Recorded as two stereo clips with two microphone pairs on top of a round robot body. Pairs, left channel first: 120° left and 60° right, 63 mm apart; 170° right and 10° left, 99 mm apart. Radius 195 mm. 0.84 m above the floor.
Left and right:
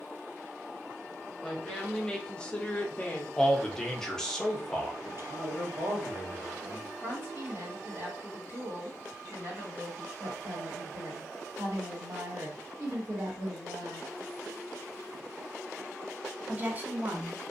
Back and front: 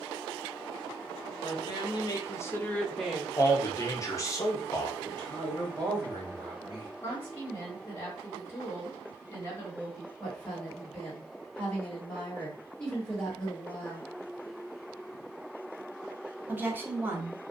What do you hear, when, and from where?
1.4 s a woman speaking: 155° right, 1.3 m; by 3.3 s 80° left, 0.9 m
3.4 s a man speaking: 165° right, 0.9 m
5.0 s a man speaking: 30° right, 1.3 m
7.0 s a woman speaking: 105° right, 1.9 m
10.2 s a woman speaking: 90° right, 1.6 m
16.5 s a woman speaking: 45° right, 1.0 m